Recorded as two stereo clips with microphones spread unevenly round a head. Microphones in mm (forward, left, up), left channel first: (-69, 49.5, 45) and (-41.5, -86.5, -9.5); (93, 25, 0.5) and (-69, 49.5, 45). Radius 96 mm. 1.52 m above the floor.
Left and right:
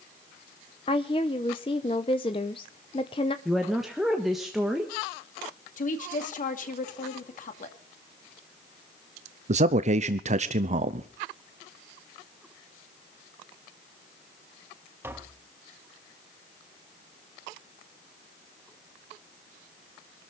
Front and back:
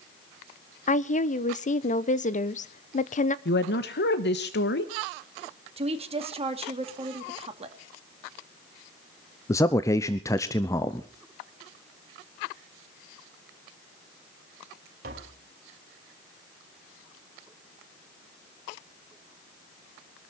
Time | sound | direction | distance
0.9 | a woman speaking | 35° left | 1.0 m
3.5 | a woman speaking | 15° left | 1.3 m
5.8 | a woman speaking | 120° left | 2.5 m
9.5 | a man speaking | 75° right | 0.7 m
15.0 | tapping | 160° right | 2.5 m